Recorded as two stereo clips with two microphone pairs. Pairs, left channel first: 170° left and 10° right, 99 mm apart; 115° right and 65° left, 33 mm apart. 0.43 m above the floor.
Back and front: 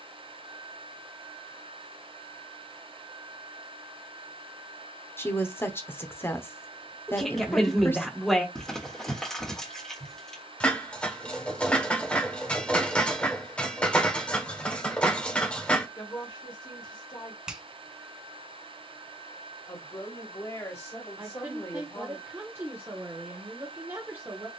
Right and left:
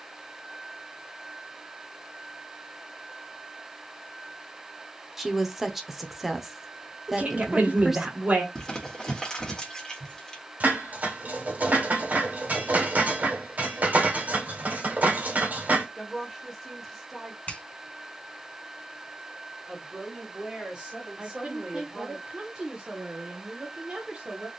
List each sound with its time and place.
5.2 s a woman speaking: 145° left, 0.8 m
7.1 s a woman speaking: 85° left, 1.4 m
8.6 s crumpling: 115° right, 1.3 m
10.6 s dishes clattering: 95° left, 1.5 m
15.9 s a woman speaking: 160° left, 1.5 m
17.5 s a finger snap: 90° right, 1.6 m
19.7 s a woman speaking: 130° left, 2 m
21.2 s a woman speaking: 30° left, 1.1 m